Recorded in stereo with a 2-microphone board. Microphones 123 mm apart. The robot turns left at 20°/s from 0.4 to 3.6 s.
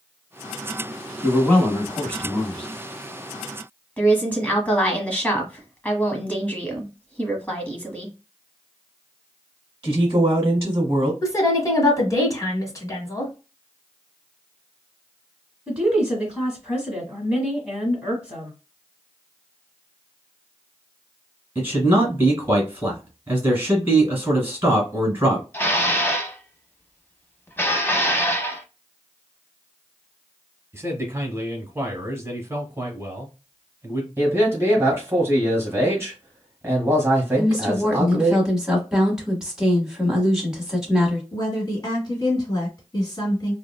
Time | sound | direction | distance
1.2 | a man speaking | 15° left (ahead or behind) | 1.0 m
4.0 | a woman speaking | 15° left (ahead or behind) | 1.2 m
9.8 | a woman speaking | 25° right (ahead or behind) | 1.2 m
11.2 | a woman speaking | 25° left (ahead or behind) | 1.1 m
15.7 | a woman speaking | 5° right (ahead or behind) | 1.2 m
21.6 | a man speaking | 15° right (ahead or behind) | 1.5 m
25.5 | dishes clattering | 15° left (ahead or behind) | 0.7 m
30.7 | a man speaking | 20° right (ahead or behind) | 1.0 m
34.2 | a man speaking | 20° right (ahead or behind) | 1.4 m
37.4 | a woman speaking | 5° right (ahead or behind) | 1.1 m
41.3 | a woman speaking | 35° left (ahead or behind) | 2.0 m